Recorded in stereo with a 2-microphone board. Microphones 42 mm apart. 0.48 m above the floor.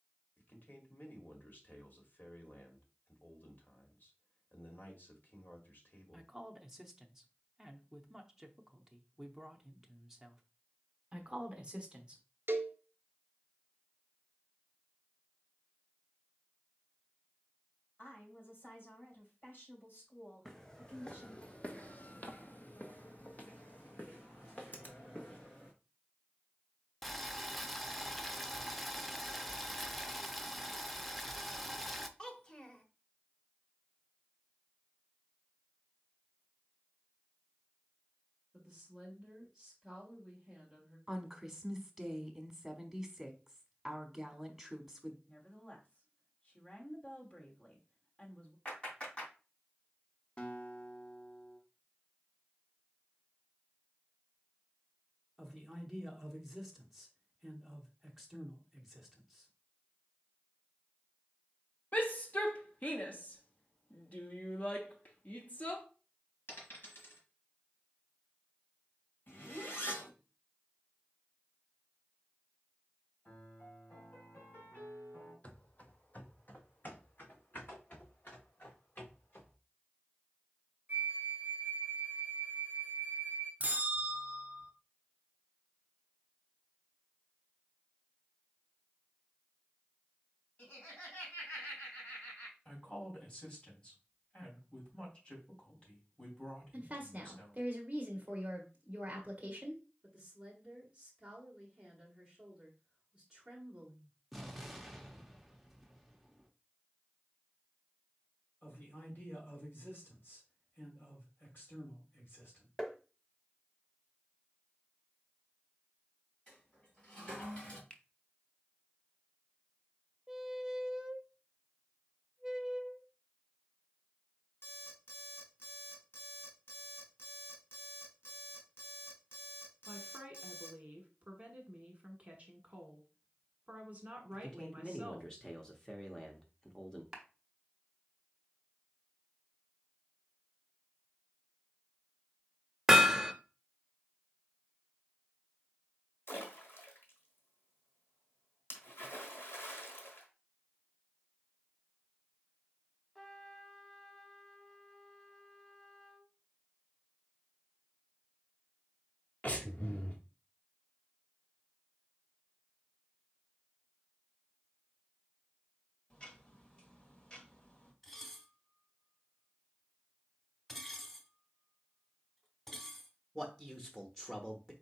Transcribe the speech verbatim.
It contained many wondrous tales of fairyland and olden times, and the knights of King Arthur's I table. called assistance, and with much difficulty we brought him to himself. I called assistance. I was a sizar at a fashionable school. A commission. Enter. With the slender, scholarly hand on her. On Christmas Day in seventy-six, our gallant troops would. Nevertheless, she rang the bell bravely and was. Of the idea of existence and of external existence. Mister Penis, do you like pizza? I called assistance, and with much difficulty we brought him Confess to now, himself. There is a reason for your your application. But the slender, scholarly hand on her shoulder was trembling. Of the idea of existence and of external existence. My fright, I believe, prevented me from catching cold, for I was not It rightly contained many myself. wondrous tales of fairyland and olden. What useful trouble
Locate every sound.
0.4 s a man speaking: 50° left (ahead or behind), 1.5 m
6.1 s a woman speaking: 10° right (ahead or behind), 0.7 m
11.1 s a woman speaking: 25° right (ahead or behind), 1.0 m
12.5 s a cowbell: 65° right (ahead or behind), 0.7 m
18.0 s a woman speaking: 45° left (ahead or behind), 3 m
20.4 s footsteps: 15° left (ahead or behind), 1.0 m; by 25.7 s 25° left (ahead or behind), 2.0 m
24.7 s a finger snap: 50° left (ahead or behind), 0.9 m
27.0 s boiling: centre (ahead or behind), 0.5 m
32.2 s a child speaking: 20° left (ahead or behind), 0.9 m
38.5 s a woman speaking: 5° right (ahead or behind), 1.4 m
41.1 s a woman speaking: centre (ahead or behind), 0.9 m
45.3 s a woman speaking: 30° left (ahead or behind), 1.5 m
48.6 s a clap: 25° left (ahead or behind), 2.5 m
50.4 s a guitar: 30° left (ahead or behind), 0.7 m
55.4 s a man speaking: 5° right (ahead or behind), 1.2 m
61.9 s a shout: 40° left (ahead or behind), 0.9 m
66.5 s a dropped coin: 55° left (ahead or behind), 3 m
69.3 s a zipper: 55° left (ahead or behind), 2 m
73.2 s a piano: 45° left (ahead or behind), 2.5 m
75.4 s running footsteps: 35° left (ahead or behind), 0.6 m; by 79.5 s 45° left (ahead or behind), 3 m
80.9 s a flute: 40° right (ahead or behind), 1.7 m
83.6 s a bell: 45° right (ahead or behind), 0.8 m
90.6 s laughter: 50° left (ahead or behind), 3.5 m
92.7 s a woman speaking: 25° left (ahead or behind), 3 m
96.7 s a woman speaking: 30° right (ahead or behind), 1.0 m
100.0 s a woman speaking: 10° right (ahead or behind), 1.7 m
104.3 s an explosion: 5° right (ahead or behind), 0.7 m
108.6 s a man speaking: 45° left (ahead or behind), 2 m
112.8 s tapping: 10° left (ahead or behind), 0.6 m
116.5 s a toilet flushing: 25° left (ahead or behind), 3.5 m
117.9 s a finger snap: 25° left (ahead or behind), 0.6 m
120.3 s a squeak: 15° right (ahead or behind), 0.5 m
124.6 s an alarm clock: 65° left (ahead or behind), 2 m
129.9 s a woman speaking: 35° right (ahead or behind), 1.4 m
134.3 s a man speaking: 15° left (ahead or behind), 0.8 m
137.1 s a clap: 10° right (ahead or behind), 1.0 m
142.9 s hammering: 10° right (ahead or behind), 0.5 m
146.3 s a splash: 75° left (ahead or behind), 1.2 m
153.2 s a trumpet: 10° left (ahead or behind), 0.9 m
159.4 s breathing: 40° left (ahead or behind), 0.9 m
166.1 s ticking: 25° left (ahead or behind), 1.1 m
168.0 s dishes clattering: 10° left (ahead or behind), 0.9 m
173.3 s a man speaking: 10° left (ahead or behind), 0.7 m